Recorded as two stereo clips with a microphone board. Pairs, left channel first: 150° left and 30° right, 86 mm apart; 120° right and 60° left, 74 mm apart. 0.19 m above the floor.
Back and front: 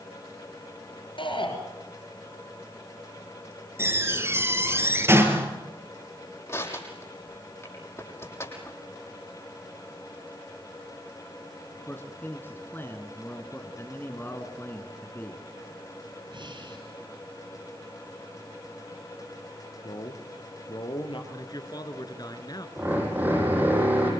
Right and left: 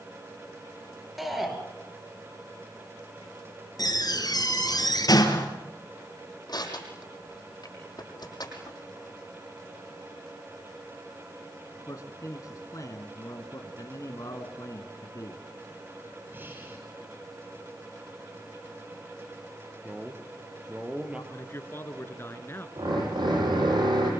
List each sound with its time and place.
1.2 s a shout: 150° left, 4 m
3.8 s a door slam: 90° right, 3.5 m
6.5 s crushing: 150° right, 6.5 m
11.9 s a man speaking: 150° right, 2.5 m
16.3 s breathing: 5° right, 5 m
19.8 s a man speaking: 135° left, 4 m
21.3 s a man speaking: 175° right, 2.5 m
22.8 s a drill: 40° left, 6.5 m